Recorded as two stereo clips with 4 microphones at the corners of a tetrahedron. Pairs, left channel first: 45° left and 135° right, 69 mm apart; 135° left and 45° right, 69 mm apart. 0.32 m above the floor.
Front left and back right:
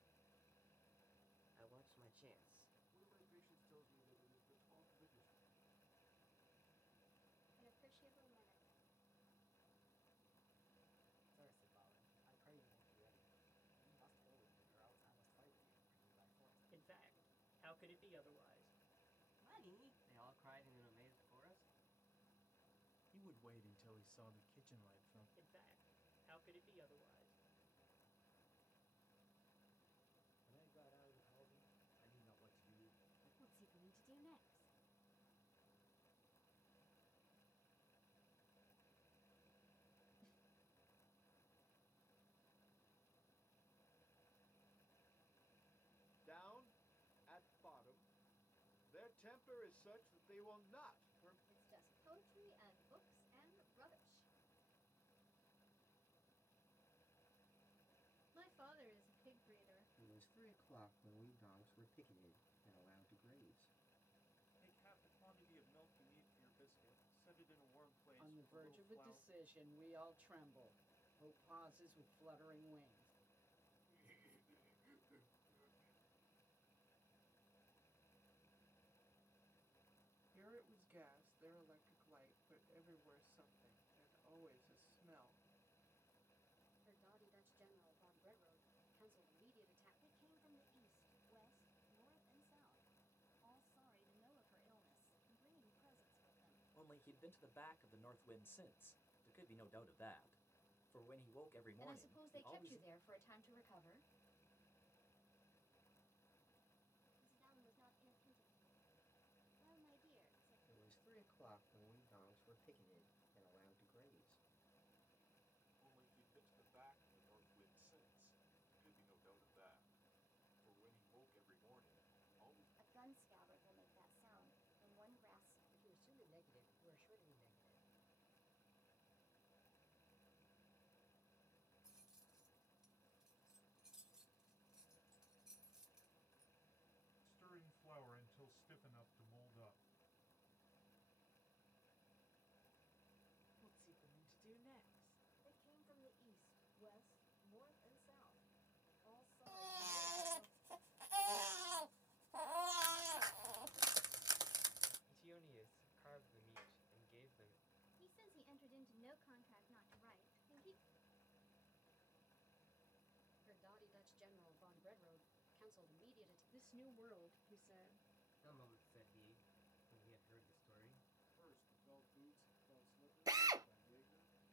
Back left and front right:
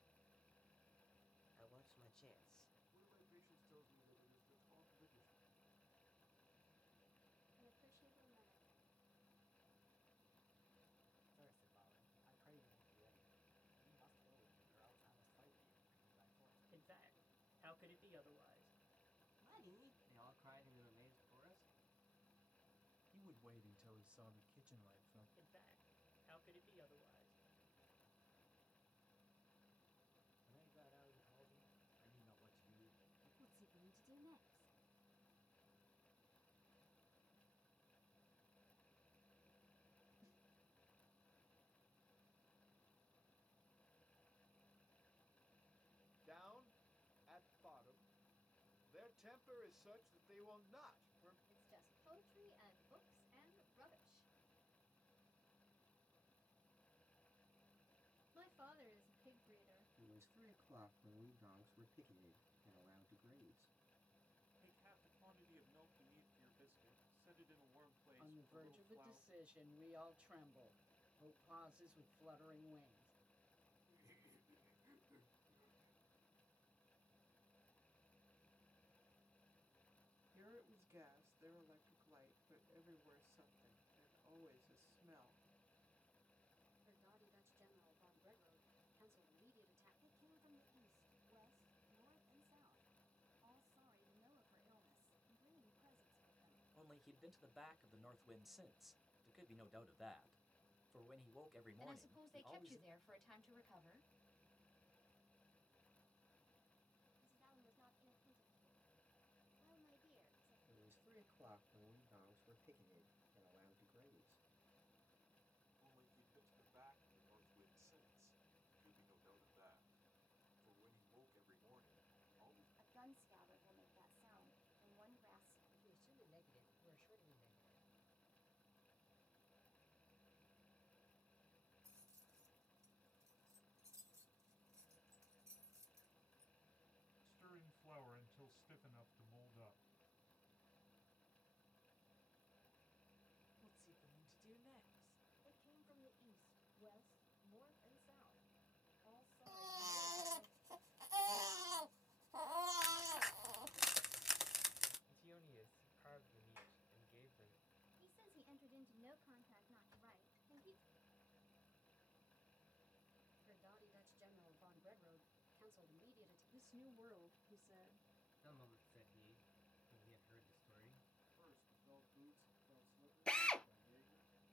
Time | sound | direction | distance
1.6 | a man speaking | 165° right | 0.9 m
2.9 | a man speaking | 85° right | 2.5 m
7.6 | a woman speaking | 40° right | 2 m
11.3 | a man speaking | 110° right | 2 m
16.7 | a man speaking | 45° right | 1.6 m
19.4 | a man speaking | 70° right | 2.5 m
23.1 | a man speaking | straight ahead | 0.8 m
25.4 | a man speaking | straight behind | 0.9 m
30.5 | a man speaking | 50° left | 1.2 m
33.4 | a woman speaking | 30° right | 2 m
40.2 | a snare drum | 30° right | 1.9 m
46.3 | a man speaking | 30° left | 0.8 m
51.5 | a woman speaking | 115° right | 1.7 m
58.3 | a woman speaking | 90° right | 1.0 m
60.0 | a man speaking | 10° right | 3 m
64.6 | a man speaking | straight ahead | 1.4 m
68.2 | a woman speaking | 100° right | 1.0 m
73.9 | laughter | 65° right | 2.5 m
80.3 | a woman speaking | 80° right | 1.8 m
86.8 | a woman speaking | 80° right | 2.5 m
90.0 | a woman speaking | 60° right | 2.5 m
96.7 | a man speaking | 40° left | 0.9 m
101.8 | a woman speaking | 50° left | 1.7 m
107.2 | a woman speaking | 100° right | 1.2 m
110.7 | a man speaking | 15° right | 1.6 m
115.8 | a man speaking | 75° right | 2.5 m
122.8 | a woman speaking | 95° right | 1.6 m
125.7 | a man speaking | 175° right | 1.0 m
131.8 | keys jangling | 55° right | 1.2 m
137.2 | a man speaking | 65° left | 1.9 m
143.6 | a woman speaking | 65° left | 1.0 m
145.4 | a woman speaking | 80° left | 1.0 m
149.5 | a baby crying | 80° right | 0.8 m
152.8 | a crack | 130° right | 0.7 m
155.1 | a man speaking | 120° left | 0.9 m
156.6 | a clap | 95° right | 1.8 m
158.0 | a woman speaking | 10° right | 1.1 m
159.9 | a squeak | 75° right | 2.5 m
163.5 | a woman speaking | 65° right | 1.4 m
166.5 | a woman speaking | 25° right | 1.9 m
168.4 | a man speaking | 80° left | 1.7 m
171.4 | a man speaking | 5° left | 2 m
173.3 | a drill | 150° right | 0.5 m